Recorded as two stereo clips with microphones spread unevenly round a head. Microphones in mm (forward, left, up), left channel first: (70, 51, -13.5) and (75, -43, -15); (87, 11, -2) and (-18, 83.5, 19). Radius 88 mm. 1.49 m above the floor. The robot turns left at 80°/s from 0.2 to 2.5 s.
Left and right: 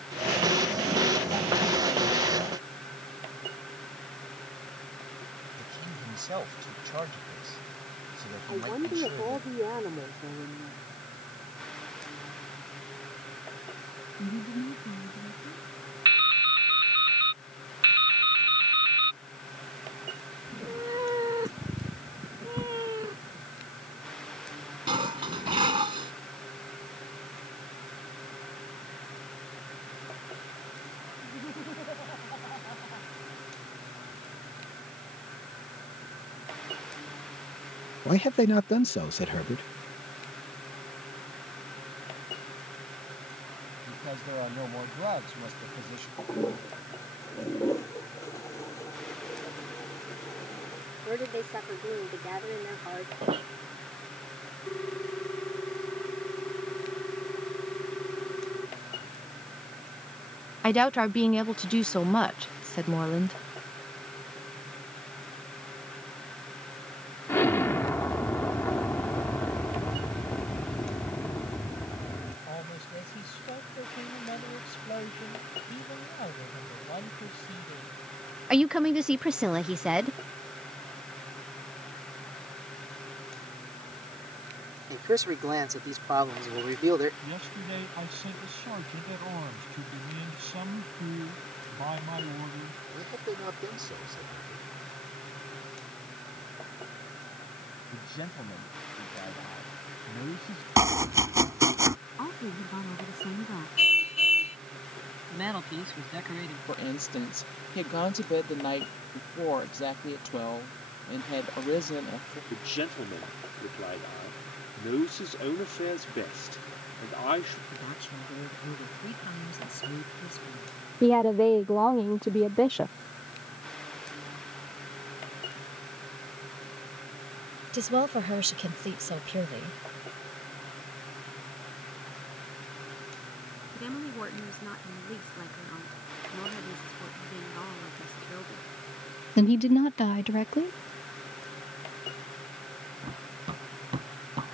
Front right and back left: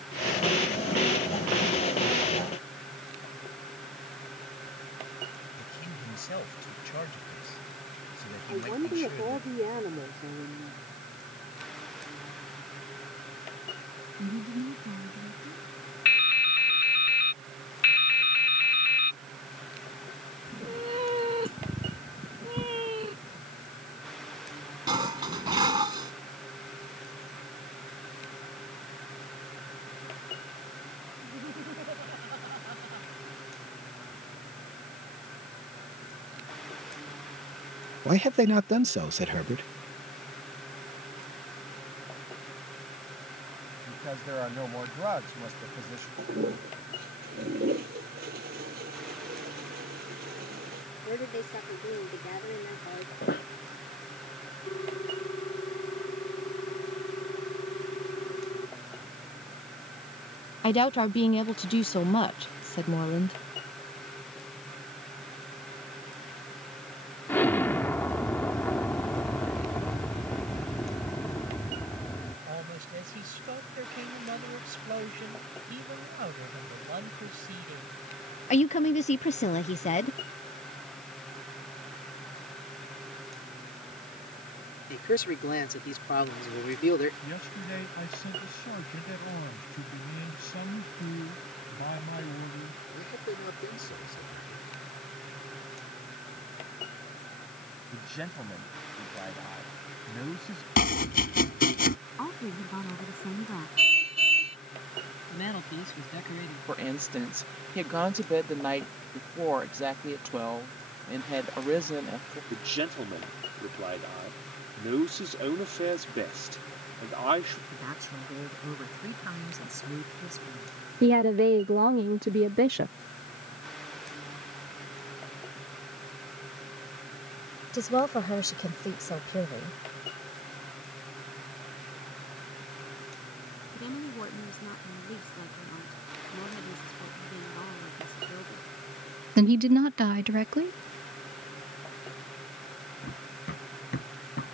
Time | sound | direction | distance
5.6 | a man speaking | 45° right | ?
8.5 | a woman speaking | 160° right | ?
14.2 | a woman speaking | 135° left | ?
16.1 | dripping | 40° right | ?
20.5 | a cat meowing | 155° right | ?
24.9 | dishes clattering | 150° right | ?
31.2 | laughter | 155° left | ?
38.0 | a man speaking | 120° left | ?
43.9 | a man speaking | 140° right | ?
46.2 | a toilet flushing | 165° left | ?
51.0 | a woman speaking | 20° right | ?
53.2 | a squeak | 70° right | ?
54.7 | a ringtone | 25° left | ?
60.6 | a woman speaking | 15° left | ?
67.3 | an explosion | 45° left | ?
72.5 | a man speaking | 140° left | ?
78.5 | a woman speaking | 5° right | ?
84.9 | a man speaking | 35° right | ?
87.2 | a man speaking | 75° right | ?
92.9 | a man speaking | 45° right | ?
97.9 | a man speaking | 55° left | ?
100.8 | chopping | 30° right | ?
102.2 | a woman speaking | 40° left | ?
103.8 | a car horn | 105° left | ?
105.3 | a man speaking | 10° right | ?
106.7 | a woman speaking | 70° left | ?
112.5 | a man speaking | 105° left | ?
117.7 | a woman speaking | 80° left | ?
121.0 | a woman speaking | 175° left | ?
127.7 | a woman speaking | 110° right | ?
133.8 | a woman speaking | 15° left | ?
139.4 | a woman speaking | 135° left | ?
143.0 | running footsteps | 55° right | ?